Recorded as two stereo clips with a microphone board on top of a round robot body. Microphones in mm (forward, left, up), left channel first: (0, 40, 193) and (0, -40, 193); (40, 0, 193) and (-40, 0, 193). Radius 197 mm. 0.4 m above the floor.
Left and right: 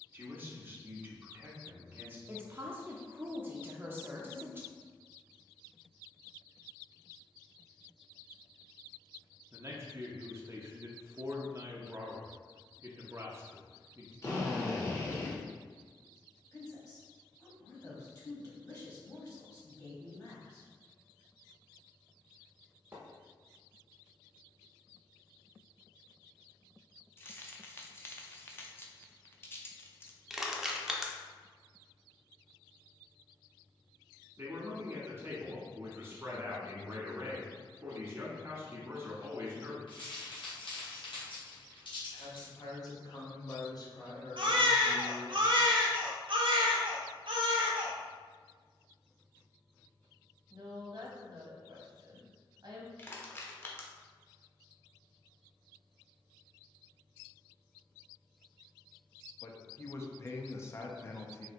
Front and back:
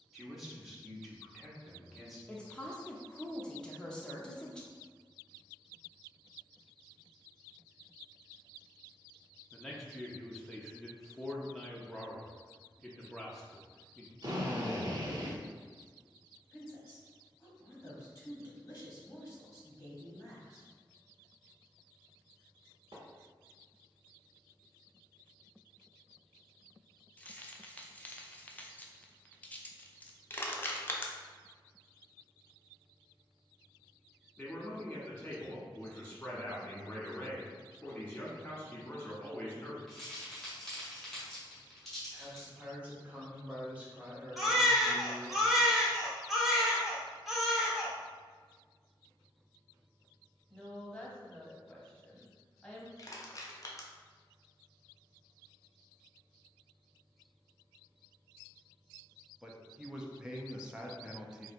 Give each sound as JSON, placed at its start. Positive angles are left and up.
{"t": 0.1, "sound": "a man speaking", "azimuth_deg": -90, "distance_m": 1.3}
{"t": 2.3, "sound": "a woman speaking", "azimuth_deg": -70, "distance_m": 0.9}
{"t": 9.5, "sound": "a man speaking", "azimuth_deg": -85, "distance_m": 0.8}
{"t": 14.2, "sound": "a drill", "azimuth_deg": 145, "distance_m": 1.2}
{"t": 16.5, "sound": "a woman speaking", "azimuth_deg": 50, "distance_m": 1.8}
{"t": 22.9, "sound": "a splash", "azimuth_deg": -155, "distance_m": 1.0}
{"t": 27.2, "sound": "keys jangling", "azimuth_deg": 55, "distance_m": 0.8}
{"t": 30.3, "sound": "crushing", "azimuth_deg": -5, "distance_m": 0.9}
{"t": 34.4, "sound": "a man speaking", "azimuth_deg": -55, "distance_m": 1.6}
{"t": 39.9, "sound": "keys jangling", "azimuth_deg": 85, "distance_m": 1.8}
{"t": 42.1, "sound": "a man speaking", "azimuth_deg": 110, "distance_m": 1.7}
{"t": 44.4, "sound": "a baby crying", "azimuth_deg": -90, "distance_m": 1.0}
{"t": 50.5, "sound": "a woman speaking", "azimuth_deg": -80, "distance_m": 1.4}
{"t": 53.0, "sound": "crushing", "azimuth_deg": 35, "distance_m": 0.9}
{"t": 59.4, "sound": "a man speaking", "azimuth_deg": 105, "distance_m": 0.8}